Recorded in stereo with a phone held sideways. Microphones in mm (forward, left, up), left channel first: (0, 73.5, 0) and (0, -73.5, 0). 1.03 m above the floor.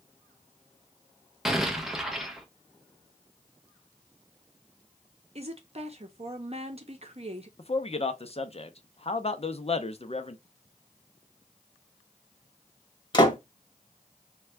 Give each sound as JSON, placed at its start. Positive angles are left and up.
{"t": 1.4, "sound": "an explosion", "side_deg": -5, "distance_m": 0.7}
{"t": 5.3, "sound": "a woman speaking", "side_deg": -45, "distance_m": 0.7}
{"t": 7.6, "sound": "a man speaking", "side_deg": 45, "distance_m": 0.5}
{"t": 13.1, "sound": "a door slam", "side_deg": 30, "distance_m": 0.9}